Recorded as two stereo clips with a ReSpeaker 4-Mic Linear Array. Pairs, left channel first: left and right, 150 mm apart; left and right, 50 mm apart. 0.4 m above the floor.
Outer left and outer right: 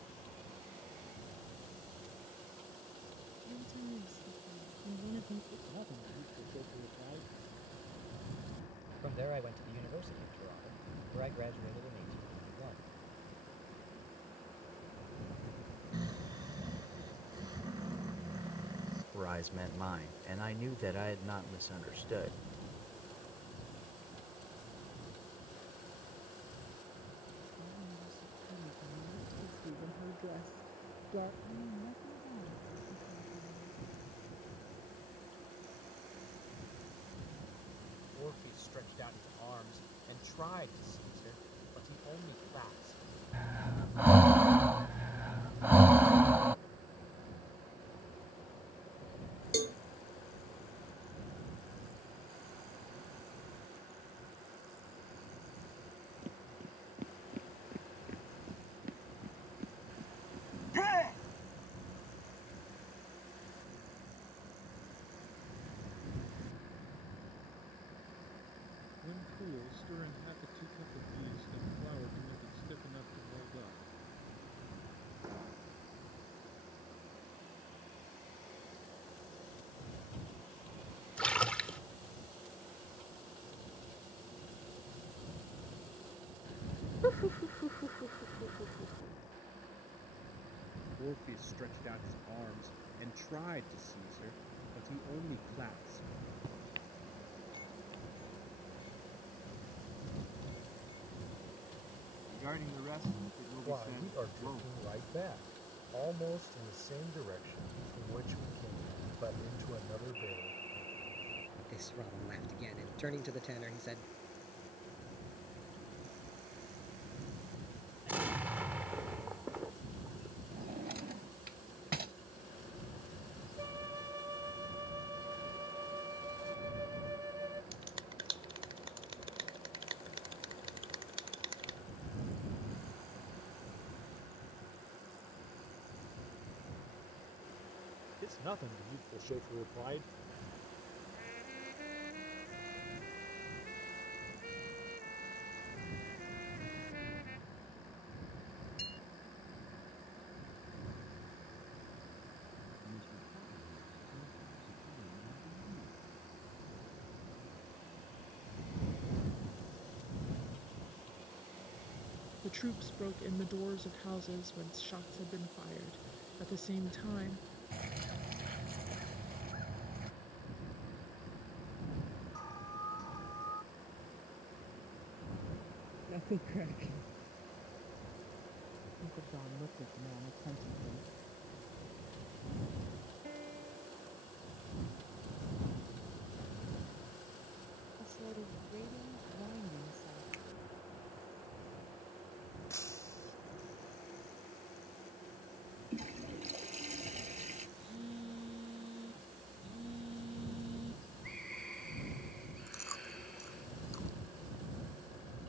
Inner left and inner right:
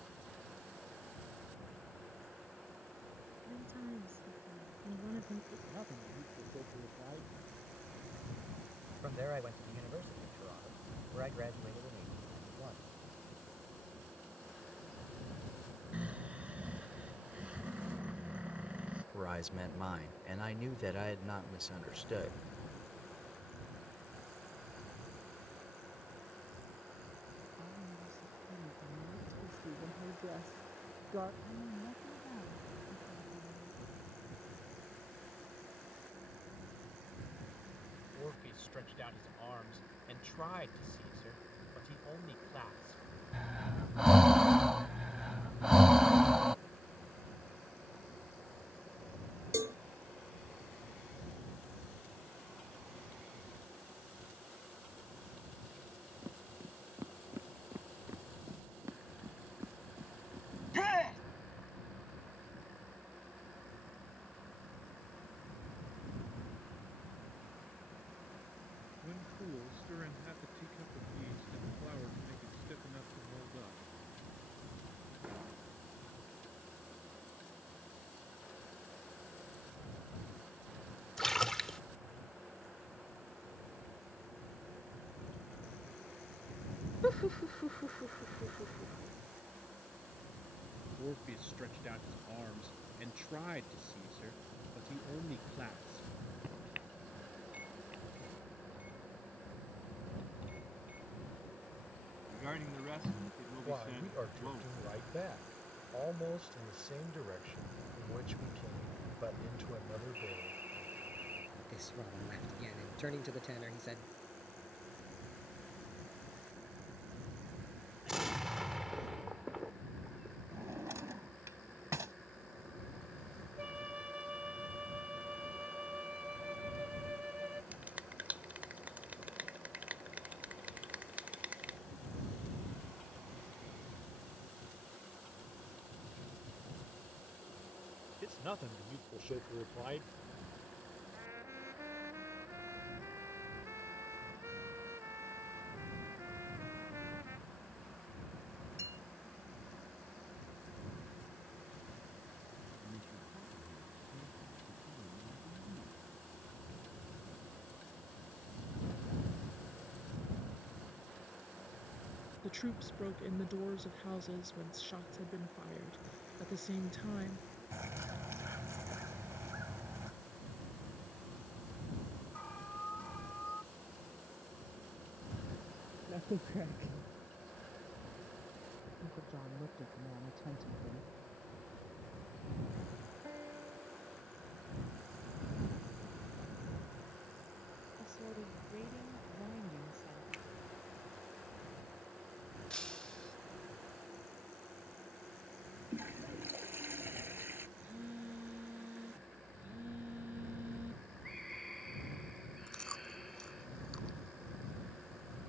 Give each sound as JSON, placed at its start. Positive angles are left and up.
{"t": 3.5, "sound": "a woman speaking", "side_deg": -50}
{"t": 5.5, "sound": "a man speaking", "side_deg": -65}
{"t": 9.0, "sound": "a man speaking", "side_deg": -50}
{"t": 15.9, "sound": "snoring", "side_deg": -25}
{"t": 19.1, "sound": "a man speaking", "side_deg": -15}
{"t": 27.6, "sound": "a woman speaking", "side_deg": -70}
{"t": 31.4, "sound": "a woman speaking", "side_deg": 65}
{"t": 38.1, "sound": "a man speaking", "side_deg": 25}
{"t": 43.3, "sound": "breathing", "side_deg": -15}
{"t": 49.5, "sound": "a cowbell", "side_deg": -75}
{"t": 56.2, "sound": "footsteps", "side_deg": -55}
{"t": 60.5, "sound": "a shout", "side_deg": 15}
{"t": 69.0, "sound": "a man speaking", "side_deg": -35}
{"t": 75.2, "sound": "dishes clattering", "side_deg": -25}
{"t": 81.2, "sound": "a splash", "side_deg": 10}
{"t": 87.0, "sound": "laughter", "side_deg": 15}
{"t": 91.0, "sound": "a man speaking", "side_deg": -20}
{"t": 96.4, "sound": "a microwave", "side_deg": -30}
{"t": 102.3, "sound": "a man speaking", "side_deg": -20}
{"t": 103.7, "sound": "a man speaking", "side_deg": -20}
{"t": 110.2, "sound": "an alarm", "side_deg": -40}
{"t": 111.6, "sound": "a man speaking", "side_deg": 0}
{"t": 118.1, "sound": "an explosion", "side_deg": -10}
{"t": 120.5, "sound": "a drawer", "side_deg": -85}
{"t": 123.6, "sound": "a flute", "side_deg": -25}
{"t": 127.7, "sound": "a finger snap", "side_deg": -35}
{"t": 138.2, "sound": "a man speaking", "side_deg": -25}
{"t": 141.1, "sound": "a trumpet", "side_deg": -70}
{"t": 148.8, "sound": "a bell", "side_deg": -80}
{"t": 152.8, "sound": "a man speaking", "side_deg": -40}
{"t": 162.4, "sound": "a woman speaking", "side_deg": 5}
{"t": 167.7, "sound": "a bird", "side_deg": -80}
{"t": 172.3, "sound": "an alarm", "side_deg": 25}
{"t": 176.1, "sound": "a crack", "side_deg": -80}
{"t": 179.0, "sound": "a woman speaking", "side_deg": -15}
{"t": 183.2, "sound": "a piano", "side_deg": -70}
{"t": 188.0, "sound": "a woman speaking", "side_deg": -15}
{"t": 190.3, "sound": "a finger snap", "side_deg": -20}
{"t": 192.7, "sound": "breaking glass", "side_deg": 20}
{"t": 195.9, "sound": "a toilet flushing", "side_deg": -50}
{"t": 197.8, "sound": "a phone buzzing", "side_deg": -40}
{"t": 201.2, "sound": "a scream", "side_deg": 5}
{"t": 202.7, "sound": "chewing", "side_deg": 20}